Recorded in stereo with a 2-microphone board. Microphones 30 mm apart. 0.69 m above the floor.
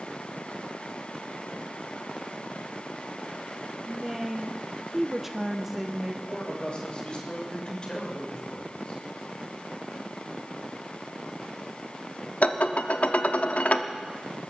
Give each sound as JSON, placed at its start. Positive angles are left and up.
{"t": 3.9, "sound": "a woman speaking", "side_deg": -5, "distance_m": 0.9}
{"t": 6.2, "sound": "a man speaking", "side_deg": 40, "distance_m": 5.0}
{"t": 12.4, "sound": "dishes clattering", "side_deg": 65, "distance_m": 0.7}